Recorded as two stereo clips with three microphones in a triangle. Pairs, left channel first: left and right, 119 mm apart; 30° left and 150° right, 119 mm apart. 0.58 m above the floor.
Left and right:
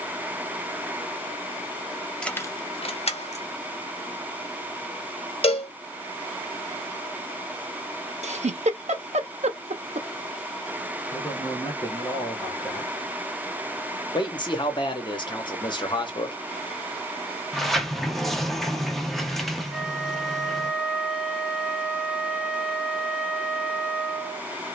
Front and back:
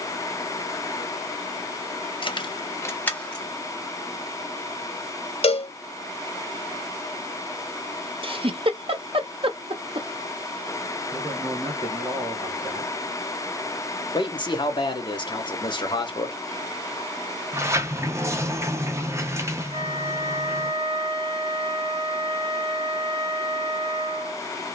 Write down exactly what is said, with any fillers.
Wait and see how bad it is, Council Mister Hosbrook.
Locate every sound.
2.2 s keys jangling: 10° left, 0.5 m; by 3.5 s 110° left, 1.0 m
5.4 s a cowbell: 60° left, 0.9 m
8.2 s a giggle: 110° right, 0.7 m
11.1 s a man speaking: 140° left, 1.3 m
14.1 s a man speaking: 60° left, 1.0 m
17.5 s a sliding door: 175° left, 0.6 m
19.7 s a flute: straight behind, 2 m